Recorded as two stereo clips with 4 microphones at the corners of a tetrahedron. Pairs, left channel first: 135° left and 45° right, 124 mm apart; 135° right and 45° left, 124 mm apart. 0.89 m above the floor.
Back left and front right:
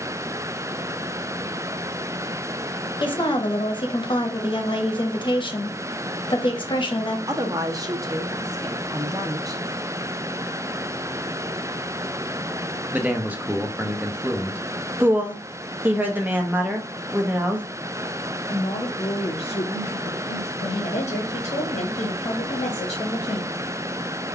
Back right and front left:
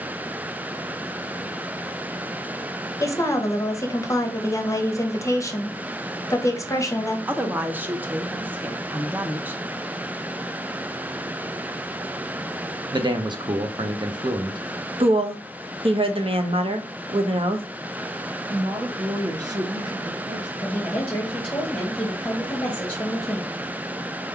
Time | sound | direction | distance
3.0 | a woman speaking | 165° left | 0.8 m
7.3 | a woman speaking | 20° right | 0.7 m
12.9 | a man speaking | 25° left | 0.6 m
15.0 | a woman speaking | 25° left | 0.7 m
18.5 | a woman speaking | 105° left | 0.9 m
20.6 | a woman speaking | 145° left | 1.0 m